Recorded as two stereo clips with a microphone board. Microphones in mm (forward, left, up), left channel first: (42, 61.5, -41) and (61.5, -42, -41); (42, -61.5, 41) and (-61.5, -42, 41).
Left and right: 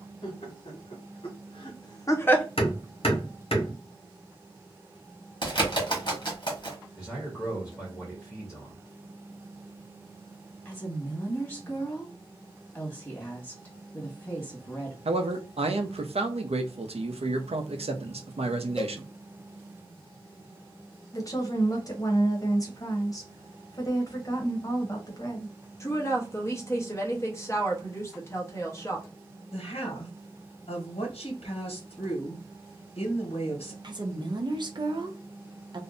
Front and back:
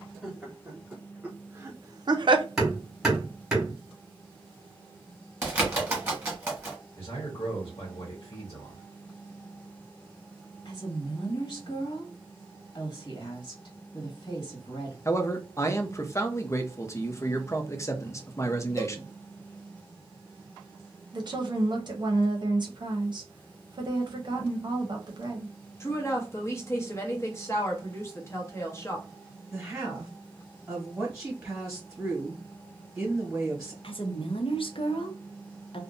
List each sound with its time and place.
0.2 s laughter: 85° left, 1.2 m; by 2.5 s 175° left, 0.5 m
2.6 s hammering: 90° left, 1.3 m
5.4 s a bird: 105° left, 1.3 m
7.0 s a man speaking: 15° left, 1.1 m
10.7 s a woman speaking: 30° left, 1.5 m
15.1 s a man speaking: 70° right, 0.5 m
18.8 s a cowbell: 150° right, 0.9 m
21.1 s a woman speaking: 145° left, 0.7 m
25.8 s a woman speaking: 45° left, 0.9 m
29.5 s a woman speaking: 90° left, 1.3 m
33.8 s a woman speaking: 35° right, 0.6 m